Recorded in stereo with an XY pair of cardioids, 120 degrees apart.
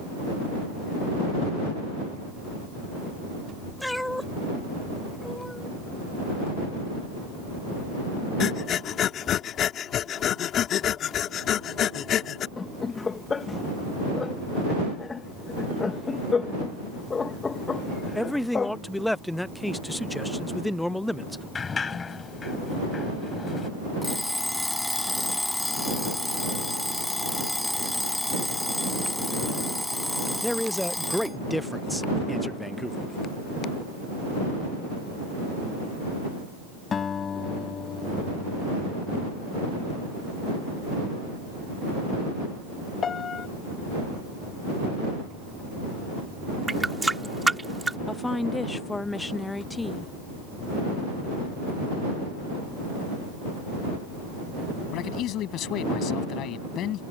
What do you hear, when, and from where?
3.8 s a cat meowing: 5° left
8.4 s breathing: 60° left
12.6 s laughter: 30° left
18.1 s a man speaking: 5° left
21.6 s a sliding door: 30° left
24.0 s an alarm clock: 10° left
30.4 s a man speaking: 5° left
36.9 s a guitar: 40° left
43.0 s a piano: 40° left
46.7 s a running tap: 15° right
48.1 s a woman speaking: 15° left
54.9 s a man speaking: 65° left